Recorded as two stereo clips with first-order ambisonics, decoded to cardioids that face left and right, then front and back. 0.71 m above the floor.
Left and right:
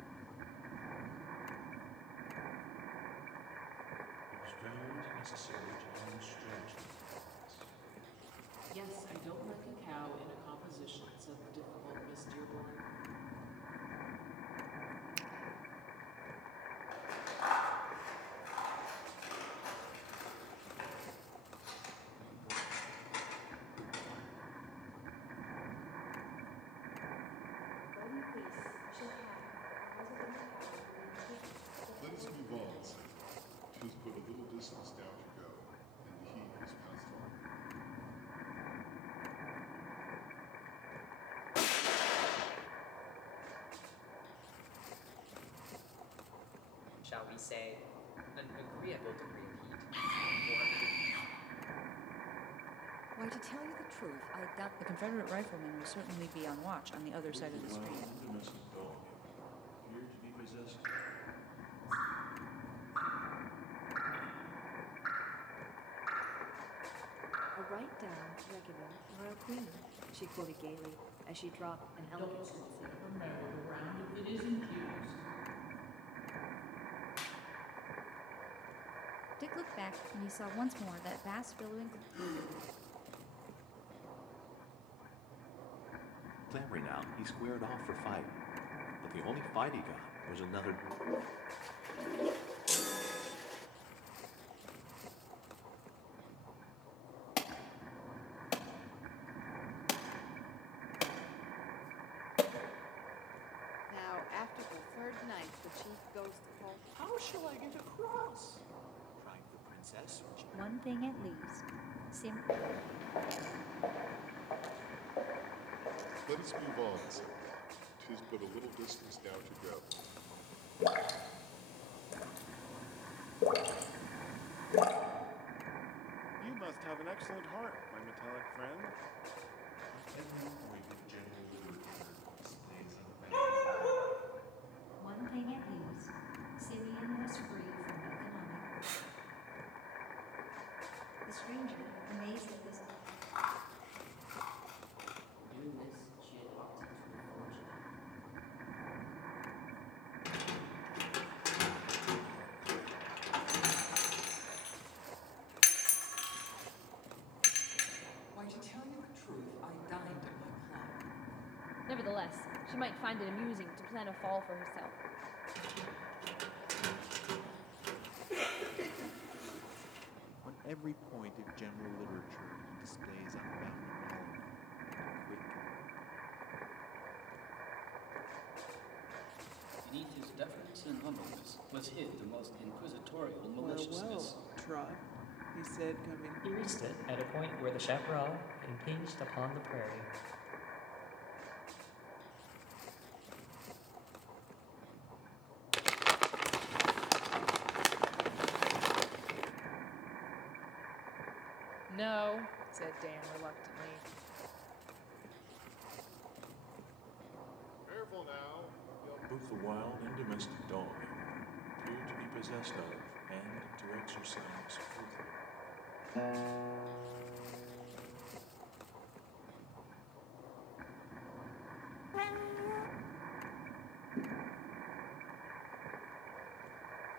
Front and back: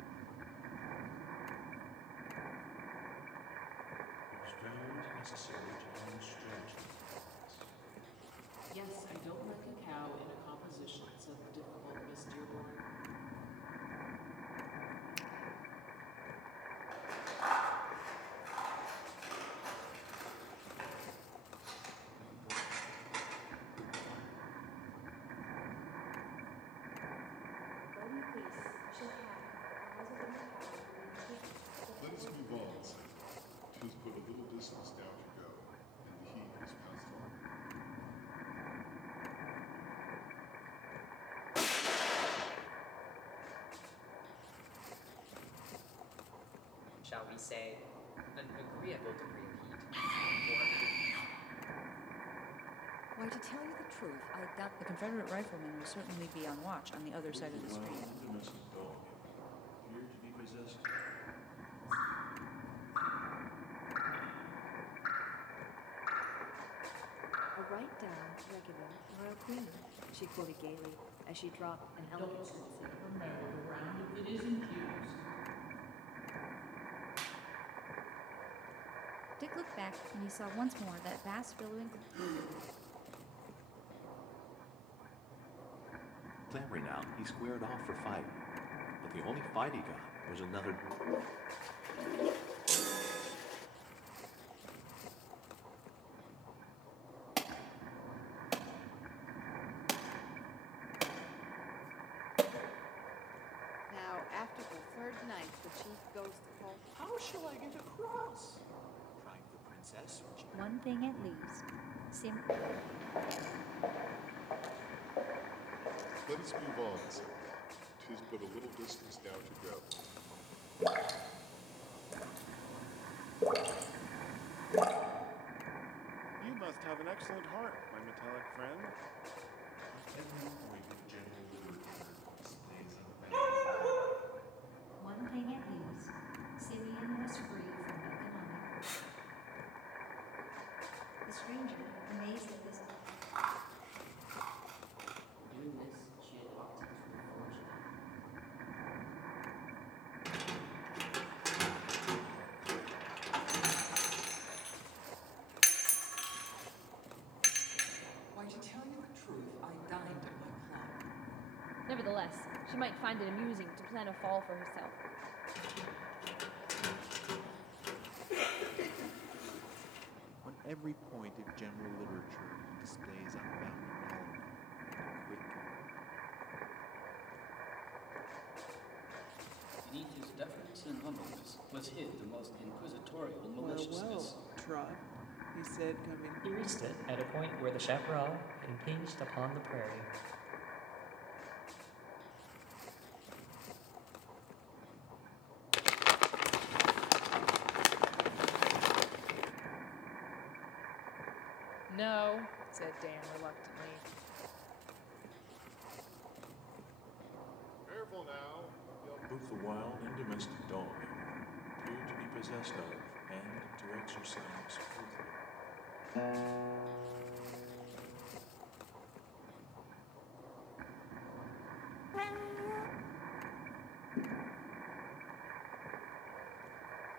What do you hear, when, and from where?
4.3 s a man speaking: 10° right, 6.5 m
8.7 s a woman speaking: 10° right, 6 m
15.2 s a finger snap: 80° right, 0.6 m
16.9 s scissors: 80° left, 6 m
22.1 s dishes clattering: 105° left, 5 m
27.9 s a woman speaking: 115° left, 3.5 m
32.0 s a man speaking: 10° left, 6.5 m
41.5 s an explosion: 70° left, 0.7 m
47.0 s a man speaking: 60° left, 3 m
49.9 s a scream: 70° left, 8.5 m
53.2 s a woman speaking: 10° right, 1.2 m
54.8 s a woman speaking: 70° right, 1.0 m
57.3 s a man speaking: 45° left, 6.5 m
60.8 s dripping: 15° left, 7 m
67.6 s a woman speaking: 5° right, 1.2 m
72.0 s a woman speaking: 70° left, 5 m
77.2 s a clap: 135° left, 1.7 m
79.4 s a woman speaking: 125° left, 0.8 m
82.1 s a gasp: 140° left, 4.5 m
86.5 s a man speaking: 75° left, 1.8 m
90.9 s a toilet flushing: 15° left, 1.1 m
92.7 s a chime: 155° left, 0.9 m
97.4 s an alarm: 100° left, 1.9 m
103.9 s a woman speaking: 65° left, 1.1 m
107.0 s a man speaking: 100° right, 2 m
110.5 s a woman speaking: 170° right, 1.2 m
112.5 s footsteps: 70° left, 4.5 m; by 117.3 s 25° left, 8 m
116.3 s a man speaking: 95° right, 2 m
119.9 s a pop: 85° left, 3 m
126.4 s a man speaking: 175° left, 1.0 m
129.9 s a man speaking: 60° left, 6.5 m
133.3 s a dog barking: 105° left, 7 m
135.0 s a woman speaking: 70° left, 6.5 m
138.8 s breathing: 75° right, 2 m
141.3 s a woman speaking: 25° left, 8.5 m
142.9 s scissors: 125° left, 0.9 m
145.4 s a man speaking: 110° left, 8.5 m
150.2 s a rattle: 100° left, 1.7 m
153.3 s a doorbell: 80° left, 3.5 m
158.3 s a woman speaking: 145° left, 5 m
161.9 s a woman speaking: 160° left, 0.8 m
165.6 s a rattle: 45° right, 1.4 m
168.2 s a cough: 5° left, 1.6 m
170.4 s a man speaking: 110° left, 0.5 m
179.8 s a man speaking: 75° right, 3 m
183.6 s a woman speaking: 150° right, 1.6 m
186.4 s a man speaking: 130° left, 2.5 m
195.7 s crumpling: straight ahead, 0.5 m
201.9 s a woman speaking: straight ahead, 0.8 m
207.9 s a man speaking: 95° left, 2.5 m
209.3 s a man speaking: 60° right, 3 m
216.2 s a guitar: 20° left, 5 m
222.1 s a cat meowing: 75° left, 0.8 m
224.2 s a thud: 10° left, 8 m